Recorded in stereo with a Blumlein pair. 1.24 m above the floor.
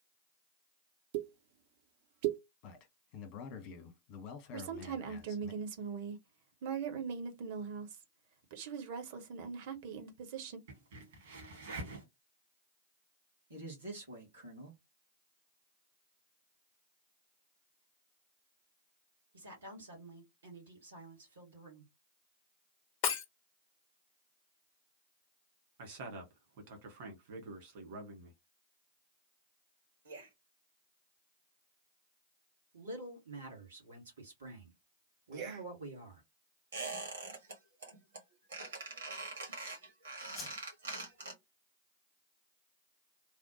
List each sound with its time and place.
1.1 s a pop: 50° right, 0.6 m
2.6 s a man speaking: 45° left, 1.1 m
4.5 s a woman speaking: 50° right, 0.9 m
10.7 s a crack: 60° right, 1.4 m
13.5 s a man speaking: 70° right, 1.7 m
19.3 s a woman speaking: 70° right, 2 m
23.0 s breaking glass: 45° left, 0.9 m
25.8 s a man speaking: 55° right, 1.3 m
30.1 s a man speaking: 70° right, 1.3 m
32.7 s a man speaking: 70° right, 2 m
35.3 s a man speaking: 40° right, 1.0 m
36.7 s a squeak: 65° right, 1.4 m
40.4 s a whoosh: 25° left, 0.9 m